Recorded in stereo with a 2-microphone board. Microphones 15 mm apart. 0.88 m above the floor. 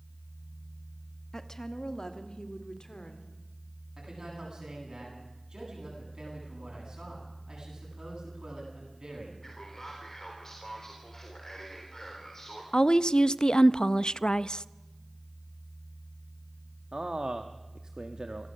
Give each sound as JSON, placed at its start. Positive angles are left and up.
{"t": 1.3, "sound": "a woman speaking", "side_deg": 30, "distance_m": 1.5}
{"t": 4.0, "sound": "a man speaking", "side_deg": -50, "distance_m": 9.5}
{"t": 9.4, "sound": "a man speaking", "side_deg": 30, "distance_m": 3.5}
{"t": 12.7, "sound": "a woman speaking", "side_deg": 60, "distance_m": 0.6}
{"t": 16.9, "sound": "a man speaking", "side_deg": -60, "distance_m": 1.1}